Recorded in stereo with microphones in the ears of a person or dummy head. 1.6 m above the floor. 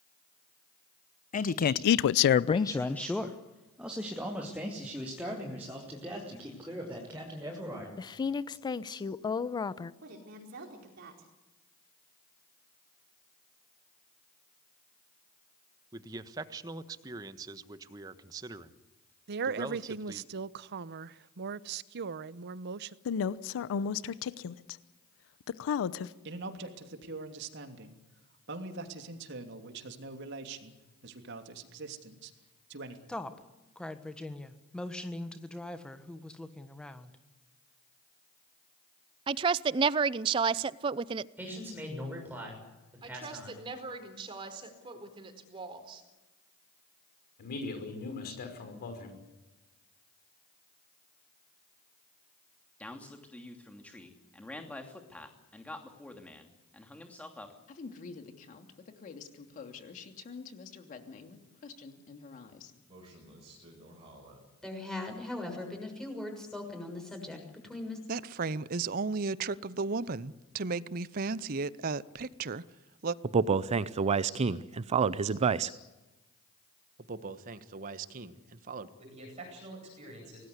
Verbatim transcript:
And he can't eat what Sarah brings her, I'm sure. Also, she'd almost fancy she was starving herself to death to keep clear of that Captain Everard. The Phoenix thanks you, oh Robert. What did Mamselle think of that? With the affectional experiences which we are considering. There, the everything relatively... was still calmer, more obscure, and more motionless. The notes are almost articulate. The clouds have... In an object of the pure understanding, only that is internal which has no relation, as regards its existence, to any... Stop, cried Virginia, motioning to the driver, who was looking around. I trust that never again shall I set foot within it. Patience made no reply. I trust on. that never again shall I set foot within its walls. Immediately, Numa stepped from above him. Down slipped the youth from the tree, and ran by a footpath, and got before the man, and hung himself up. Having greeted the Count with the greatest composure, she turned to Mister Redmain with question in her eyes. Motionless stood Norhala. There had, however, been a few words spoken on the subject between Miss... That frame is only a trick of the woman, to make me fancy it a picture. Look... Popopo thanked the wise king, and followed his advice. Popopo thanked the wise king, and followed... With the affectional experiences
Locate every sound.
1.3 s a man speaking: 40° left (ahead or behind), 1.2 m; by 7.9 s 15° right (ahead or behind), 6.5 m
8.0 s a woman speaking: 20° left (ahead or behind), 0.8 m
10.0 s a woman speaking: 65° right (ahead or behind), 4.5 m
15.9 s a man speaking: 25° right (ahead or behind), 1.3 m
19.3 s a woman speaking: 60° right (ahead or behind), 0.8 m
23.1 s a woman speaking: 70° left (ahead or behind), 0.8 m
26.2 s a man speaking: 70° right (ahead or behind), 3 m
33.1 s a woman speaking: centre (ahead or behind), 1.5 m
39.3 s a woman speaking: 30° right (ahead or behind), 0.7 m
41.4 s a man speaking: 15° right (ahead or behind), 7 m
43.0 s a woman speaking: 30° right (ahead or behind), 4.5 m
47.4 s a man speaking: 50° left (ahead or behind), 5.5 m
52.8 s a man speaking: centre (ahead or behind), 2.5 m
57.7 s a woman speaking: 40° left (ahead or behind), 3 m
62.9 s a man speaking: 40° right (ahead or behind), 6 m
64.6 s a woman speaking: centre (ahead or behind), 7 m
68.1 s a woman speaking: 55° right (ahead or behind), 0.8 m
73.2 s a man speaking: 45° right (ahead or behind), 0.6 m
77.0 s a man speaking: 50° right (ahead or behind), 1.6 m
79.0 s a man speaking: 45° right (ahead or behind), 9.5 m